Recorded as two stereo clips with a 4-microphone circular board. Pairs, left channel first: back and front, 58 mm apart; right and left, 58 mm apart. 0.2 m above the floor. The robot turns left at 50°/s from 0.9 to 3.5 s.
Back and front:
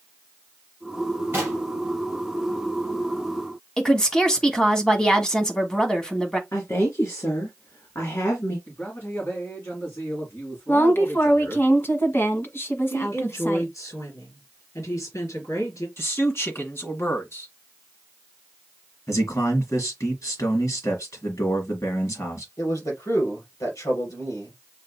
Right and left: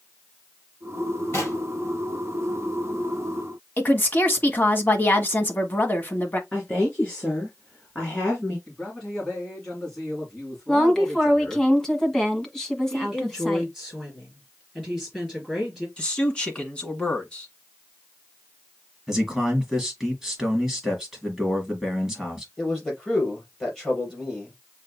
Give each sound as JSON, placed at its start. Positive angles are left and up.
{"t": 1.3, "sound": "knocking", "azimuth_deg": -50, "distance_m": 4.5}
{"t": 3.8, "sound": "a woman speaking", "azimuth_deg": -110, "distance_m": 1.2}
{"t": 6.5, "sound": "a woman speaking", "azimuth_deg": -160, "distance_m": 2.5}
{"t": 8.7, "sound": "a man speaking", "azimuth_deg": -165, "distance_m": 2.5}
{"t": 10.7, "sound": "a woman speaking", "azimuth_deg": -165, "distance_m": 1.4}
{"t": 12.9, "sound": "a woman speaking", "azimuth_deg": -175, "distance_m": 3.5}
{"t": 16.0, "sound": "a man speaking", "azimuth_deg": -155, "distance_m": 1.6}
{"t": 19.1, "sound": "a man speaking", "azimuth_deg": 180, "distance_m": 3.0}
{"t": 22.6, "sound": "a man speaking", "azimuth_deg": -170, "distance_m": 4.5}